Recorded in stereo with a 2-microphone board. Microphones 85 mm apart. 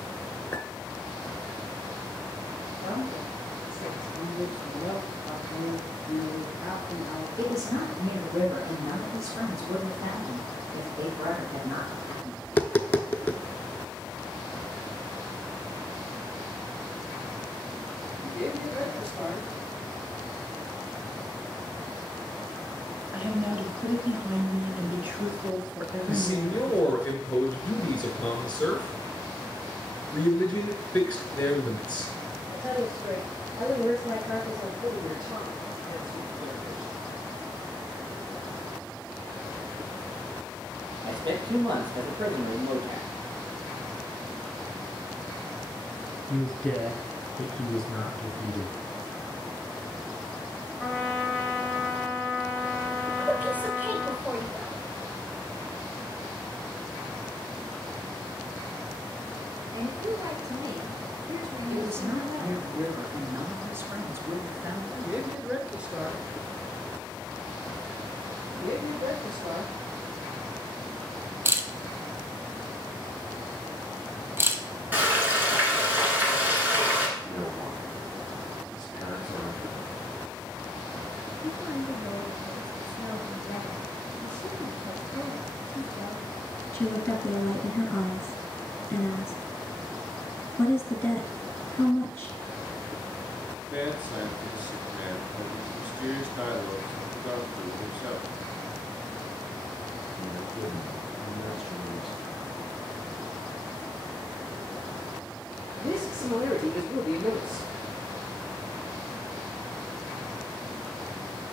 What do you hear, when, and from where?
0.5 s a clink: 30° left (ahead or behind), 0.7 m
2.8 s a woman speaking: 55° right (ahead or behind), 3.5 m
4.2 s a man speaking: 20° right (ahead or behind), 2.0 m
7.4 s a woman speaking: 40° right (ahead or behind), 3.5 m
12.4 s tapping: 25° left (ahead or behind), 0.6 m
18.2 s a man speaking: 10° right (ahead or behind), 2 m
23.1 s a woman speaking: 20° right (ahead or behind), 1.3 m
26.1 s a man speaking: 20° left (ahead or behind), 1.1 m
32.5 s a woman speaking: 25° right (ahead or behind), 2.5 m
34.8 s a woman speaking: 65° right (ahead or behind), 3 m
41.0 s a man speaking: 65° right (ahead or behind), 2.5 m
46.3 s a man speaking: 10° left (ahead or behind), 1.5 m
50.8 s a trumpet: 10° right (ahead or behind), 1.9 m
53.2 s a woman speaking: 20° right (ahead or behind), 2 m
59.7 s a woman speaking: 50° right (ahead or behind), 1.8 m
61.7 s a woman speaking: 30° right (ahead or behind), 1.2 m
64.9 s a man speaking: 15° right (ahead or behind), 1.3 m
68.5 s a man speaking: 60° right (ahead or behind), 3.5 m
71.5 s a camera shutter: 25° right (ahead or behind), 0.8 m
74.9 s frying: 20° right (ahead or behind), 1.8 m
77.2 s a man speaking: 15° right (ahead or behind), 2.5 m
81.4 s a woman speaking: 25° right (ahead or behind), 1.7 m
86.7 s a woman speaking: 15° left (ahead or behind), 1.2 m
93.6 s a man speaking: 20° right (ahead or behind), 1.5 m
100.2 s a man speaking: 5° right (ahead or behind), 2.5 m
105.8 s a man speaking: 70° right (ahead or behind), 3.5 m